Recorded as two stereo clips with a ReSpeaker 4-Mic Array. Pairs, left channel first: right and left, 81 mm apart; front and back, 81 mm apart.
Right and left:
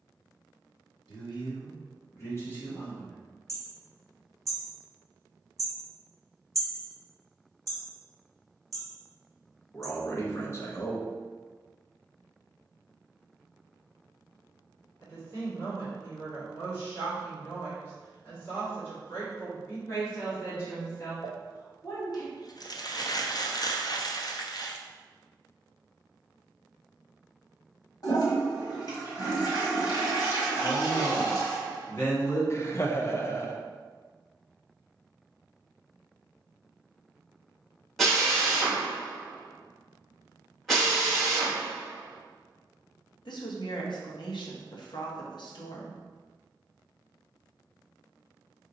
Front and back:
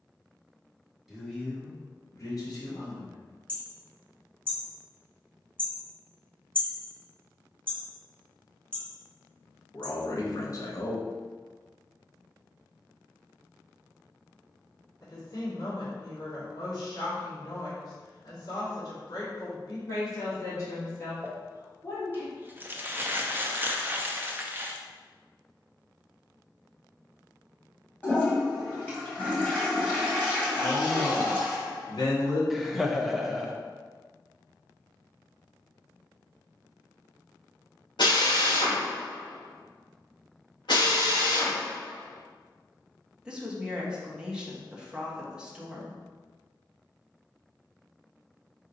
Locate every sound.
1.1 s a man speaking: 90° right, 1.5 m; by 3.2 s 15° right, 2.0 m
3.5 s hammering: 120° left, 0.9 m
9.7 s a man speaking: 40° right, 1.0 m
15.0 s a woman speaking: 35° right, 2.0 m
19.9 s a woman speaking: 50° right, 1.9 m
21.2 s crumpling: 115° right, 0.5 m
28.0 s a toilet flushing: 65° right, 1.7 m
30.6 s a man speaking: 35° right, 1.7 m
32.5 s laughter: 95° right, 0.5 m
38.0 s a drill: 5° right, 1.2 m
43.2 s a woman speaking: 100° right, 1.0 m